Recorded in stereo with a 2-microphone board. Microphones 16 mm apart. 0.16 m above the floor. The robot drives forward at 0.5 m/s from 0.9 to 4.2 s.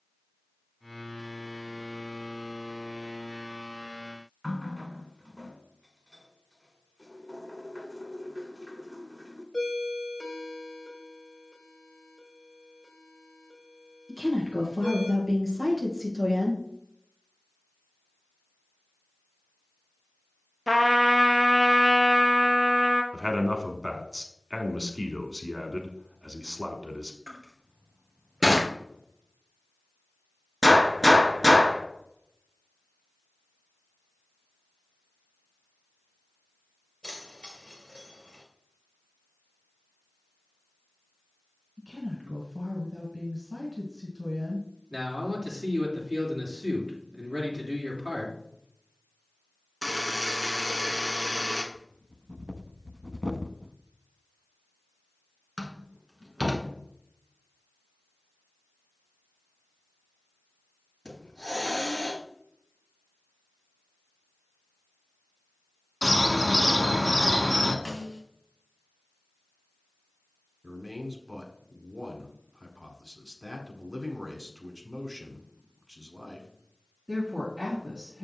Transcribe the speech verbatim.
You cannot go far without being sighted, citoyen. I've had enough of bats and mosquitoes, he added, as he slapped at his... You cannot go far without being sighted, citoyen. Now, I want to see you at the field in a suit, and ready to do your part. There remains but one hypothesis, that of a living race to which motion, which is life. Therefore, Atlas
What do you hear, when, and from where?
4.4 s a running tap: centre (ahead or behind), 1.1 m
9.5 s a ringtone: 65° left (ahead or behind), 1.8 m
14.1 s a woman speaking: 45° right (ahead or behind), 2.5 m
20.7 s a trumpet: 5° left (ahead or behind), 1.0 m
23.1 s a man speaking: 15° right (ahead or behind), 1.1 m
27.3 s crushing: 10° right (ahead or behind), 1.8 m
30.6 s a gunshot: 30° left (ahead or behind), 1.8 m
37.0 s keys jangling: 65° left (ahead or behind), 1.8 m
41.8 s a woman speaking: 25° right (ahead or behind), 1.9 m
44.9 s a man speaking: 60° right (ahead or behind), 3 m
49.8 s a buzzer: centre (ahead or behind), 1.6 m
51.7 s breathing: 5° left (ahead or behind), 0.5 m
55.6 s a door slam: centre (ahead or behind), 1.3 m
61.0 s a hiss: 60° left (ahead or behind), 1.7 m
66.0 s a bird: 20° right (ahead or behind), 1.1 m
67.8 s a snare drum: 15° right (ahead or behind), 1.5 m
70.6 s a man speaking: 20° right (ahead or behind), 1.4 m
77.1 s a woman speaking: 40° right (ahead or behind), 1.9 m